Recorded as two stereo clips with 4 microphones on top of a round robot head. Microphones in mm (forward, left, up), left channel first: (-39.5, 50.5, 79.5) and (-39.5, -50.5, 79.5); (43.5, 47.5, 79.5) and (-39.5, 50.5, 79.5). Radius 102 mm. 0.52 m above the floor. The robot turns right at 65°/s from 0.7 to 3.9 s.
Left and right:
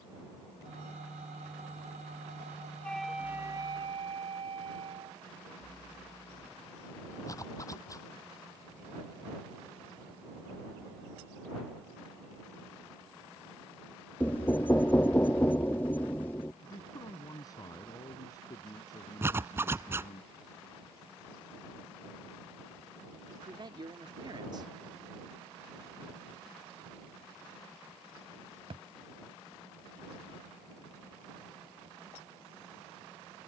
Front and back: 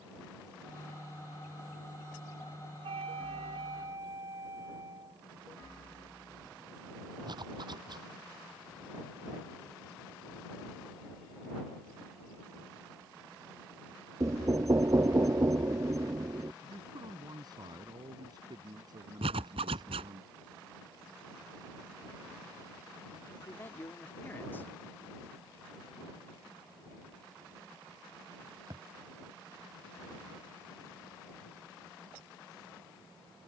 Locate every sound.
2.8 s a flute: 165° left; by 5.2 s 125° right
7.3 s a zipper: 145° left
14.2 s knocking: 155° left
16.6 s a man speaking: 145° left
19.2 s a zipper: 160° right
23.3 s a man speaking: 60° right
28.7 s a thud: 125° right